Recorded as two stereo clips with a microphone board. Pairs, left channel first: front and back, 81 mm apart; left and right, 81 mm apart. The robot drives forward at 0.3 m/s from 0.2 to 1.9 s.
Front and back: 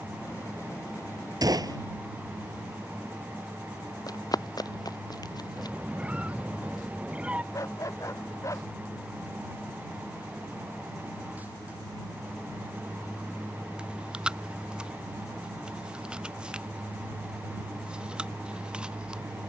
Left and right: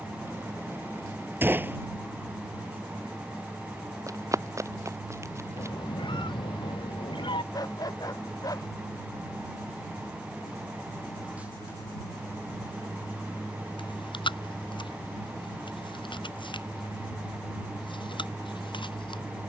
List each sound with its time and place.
1.4 s a gunshot: 150° right; by 1.8 s 155° right
4.1 s running footsteps: 40° right; by 5.8 s 35° right
5.6 s a squeak: 105° left
7.5 s a dog barking: 50° left
13.8 s chewing: 100° left